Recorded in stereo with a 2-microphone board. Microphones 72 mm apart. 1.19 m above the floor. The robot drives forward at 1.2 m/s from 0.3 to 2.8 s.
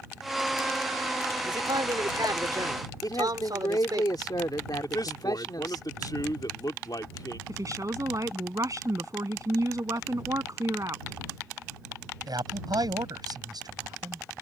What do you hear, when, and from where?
1.4 s a man speaking: 85° right; by 4.0 s 65° right (ahead or behind)
3.0 s a man speaking: 75° left (ahead or behind)
4.8 s a man speaking: 65° left (ahead or behind)
7.5 s a woman speaking: 50° right (ahead or behind)
12.3 s a man speaking: 70° right (ahead or behind)